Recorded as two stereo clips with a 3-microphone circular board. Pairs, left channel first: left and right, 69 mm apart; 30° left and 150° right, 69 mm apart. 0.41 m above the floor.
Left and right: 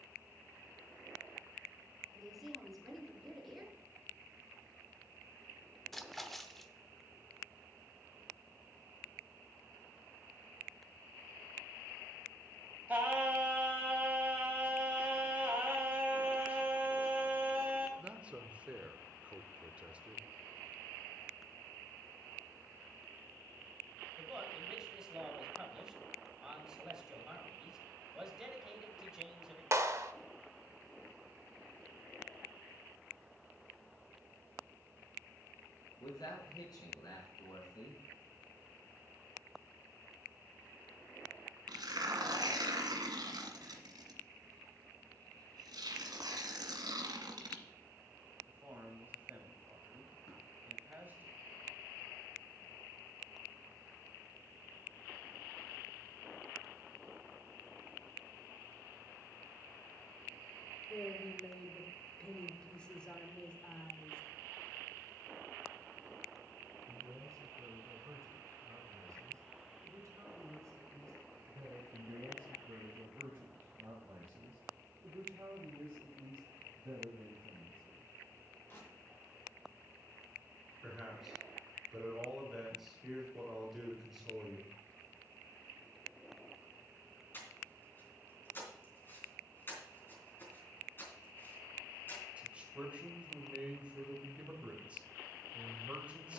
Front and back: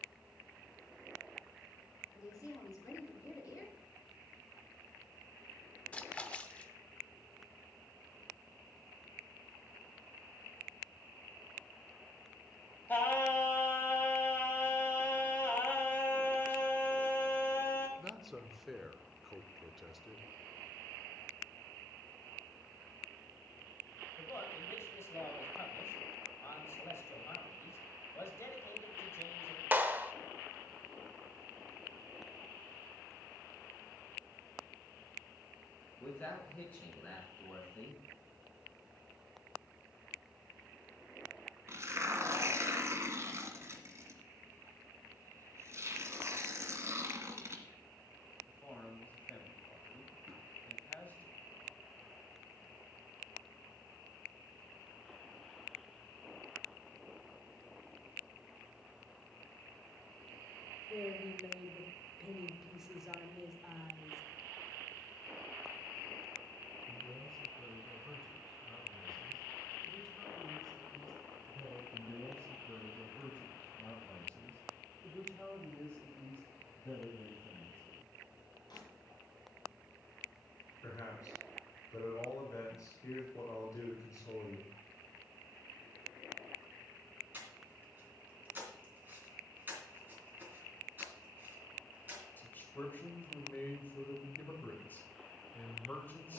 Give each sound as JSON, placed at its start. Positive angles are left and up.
{"t": 2.1, "sound": "a woman speaking", "azimuth_deg": 0, "distance_m": 4.0}
{"t": 5.9, "sound": "a splash", "azimuth_deg": 5, "distance_m": 0.9}
{"t": 12.9, "sound": "singing", "azimuth_deg": -30, "distance_m": 2.5}
{"t": 18.0, "sound": "a man speaking", "azimuth_deg": -70, "distance_m": 0.7}
{"t": 24.2, "sound": "a man speaking", "azimuth_deg": -15, "distance_m": 2.0}
{"t": 29.7, "sound": "a clap", "azimuth_deg": -100, "distance_m": 0.7}
{"t": 36.0, "sound": "a man speaking", "azimuth_deg": 95, "distance_m": 5.0}
{"t": 41.7, "sound": "tearing paper", "azimuth_deg": -100, "distance_m": 1.9}
{"t": 48.5, "sound": "a man speaking", "azimuth_deg": -35, "distance_m": 2.0}
{"t": 50.3, "sound": "tapping", "azimuth_deg": 90, "distance_m": 5.0}
{"t": 60.9, "sound": "a woman speaking", "azimuth_deg": 140, "distance_m": 1.2}
{"t": 66.8, "sound": "a man speaking", "azimuth_deg": -50, "distance_m": 4.5}
{"t": 71.9, "sound": "a man speaking", "azimuth_deg": -45, "distance_m": 1.9}
{"t": 78.7, "sound": "crushing", "azimuth_deg": 35, "distance_m": 5.0}
{"t": 80.8, "sound": "a man speaking", "azimuth_deg": -5, "distance_m": 3.5}
{"t": 87.3, "sound": "breathing", "azimuth_deg": 150, "distance_m": 3.5}
{"t": 92.4, "sound": "a man speaking", "azimuth_deg": -25, "distance_m": 2.0}